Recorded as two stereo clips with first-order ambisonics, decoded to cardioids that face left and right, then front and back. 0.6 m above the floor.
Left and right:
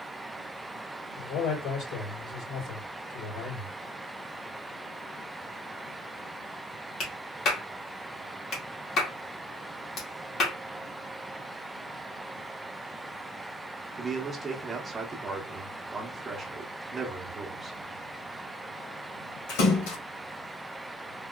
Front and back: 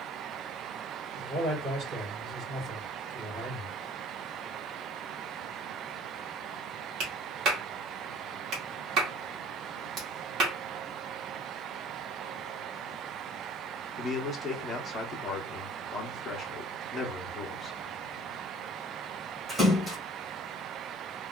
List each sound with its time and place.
1.2 s a man speaking: 120° left, 2.5 m
7.0 s a clap: 135° left, 1.5 m
14.0 s a man speaking: 45° right, 0.9 m
19.5 s a splash: 100° left, 1.8 m